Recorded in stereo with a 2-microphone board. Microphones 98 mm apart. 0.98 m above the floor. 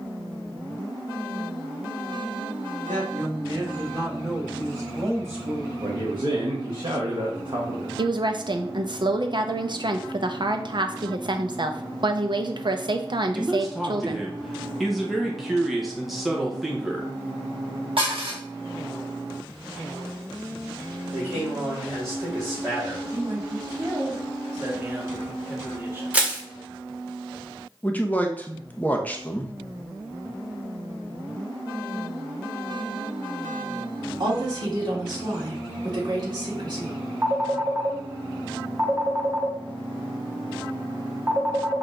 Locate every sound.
2.9 s a woman speaking: 55° right (ahead or behind), 2 m; by 5.7 s 20° right (ahead or behind), 3 m
5.8 s a man speaking: 50° right (ahead or behind), 1.1 m
8.0 s a woman speaking: 50° right (ahead or behind), 0.7 m
13.3 s a man speaking: centre (ahead or behind), 1.0 m
18.0 s dishes clattering: 60° right (ahead or behind), 1.3 m
21.1 s a man speaking: 30° right (ahead or behind), 2 m
23.1 s a man speaking: 25° right (ahead or behind), 1.6 m
26.1 s crushing: 15° right (ahead or behind), 1.2 m
27.8 s a man speaking: 15° left (ahead or behind), 0.8 m
34.2 s a woman speaking: 45° right (ahead or behind), 2 m
37.2 s a phone ringing: 25° right (ahead or behind), 1.0 m